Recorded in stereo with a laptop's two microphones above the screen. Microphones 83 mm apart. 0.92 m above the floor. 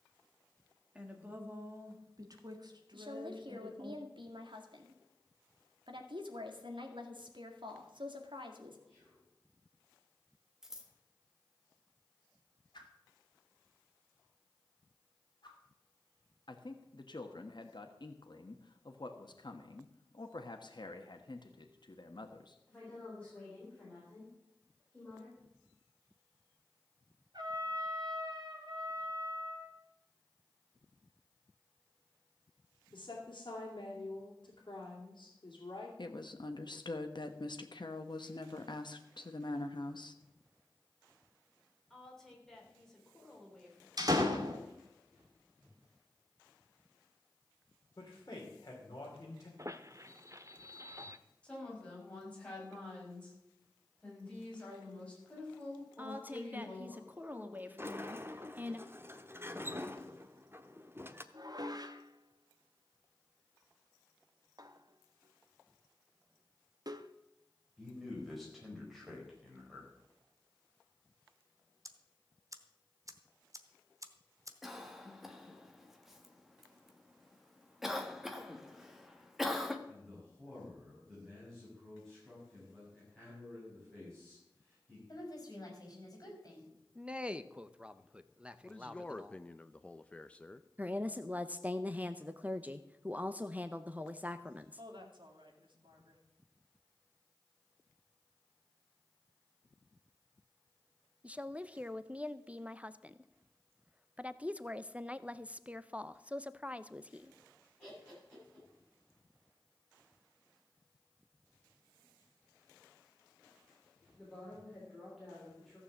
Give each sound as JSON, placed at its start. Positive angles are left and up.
{"t": 0.9, "sound": "a woman speaking", "side_deg": -15, "distance_m": 1.8}
{"t": 2.9, "sound": "a woman speaking", "side_deg": -70, "distance_m": 2.0}
{"t": 8.9, "sound": "whispering", "side_deg": 10, "distance_m": 6.0}
{"t": 10.6, "sound": "scissors", "side_deg": -5, "distance_m": 1.2}
{"t": 12.7, "sound": "a whoosh", "side_deg": 60, "distance_m": 2.5}
{"t": 16.5, "sound": "a man speaking", "side_deg": 60, "distance_m": 1.3}
{"t": 22.7, "sound": "a woman speaking", "side_deg": 15, "distance_m": 4.0}
{"t": 27.3, "sound": "a trumpet", "side_deg": -55, "distance_m": 3.5}
{"t": 32.9, "sound": "a woman speaking", "side_deg": 55, "distance_m": 3.0}
{"t": 36.0, "sound": "a woman speaking", "side_deg": 60, "distance_m": 1.0}
{"t": 41.9, "sound": "a woman speaking", "side_deg": 5, "distance_m": 3.5}
{"t": 44.0, "sound": "a door slam", "side_deg": -50, "distance_m": 1.8}
{"t": 48.0, "sound": "a man speaking", "side_deg": 40, "distance_m": 2.5}
{"t": 49.6, "sound": "a squeak", "side_deg": -35, "distance_m": 0.9}
{"t": 51.4, "sound": "a woman speaking", "side_deg": 15, "distance_m": 5.5}
{"t": 56.0, "sound": "a woman speaking", "side_deg": -20, "distance_m": 1.5}
{"t": 57.8, "sound": "a sliding door", "side_deg": -25, "distance_m": 1.0}
{"t": 61.3, "sound": "dishes clattering", "side_deg": -50, "distance_m": 0.7}
{"t": 67.8, "sound": "a man speaking", "side_deg": 0, "distance_m": 4.5}
{"t": 71.8, "sound": "ticking", "side_deg": -40, "distance_m": 0.9}
{"t": 74.6, "sound": "a cough", "side_deg": -5, "distance_m": 1.4}
{"t": 79.9, "sound": "a man speaking", "side_deg": 5, "distance_m": 6.5}
{"t": 85.1, "sound": "a woman speaking", "side_deg": 45, "distance_m": 5.0}
{"t": 87.0, "sound": "a man speaking", "side_deg": -15, "distance_m": 0.5}
{"t": 88.6, "sound": "a man speaking", "side_deg": 15, "distance_m": 0.6}
{"t": 90.8, "sound": "a woman speaking", "side_deg": -20, "distance_m": 0.6}
{"t": 94.8, "sound": "a woman speaking", "side_deg": -70, "distance_m": 2.5}
{"t": 101.2, "sound": "a woman speaking", "side_deg": -15, "distance_m": 0.5}
{"t": 107.8, "sound": "laughter", "side_deg": 10, "distance_m": 9.5}
{"t": 114.2, "sound": "a woman speaking", "side_deg": 0, "distance_m": 3.5}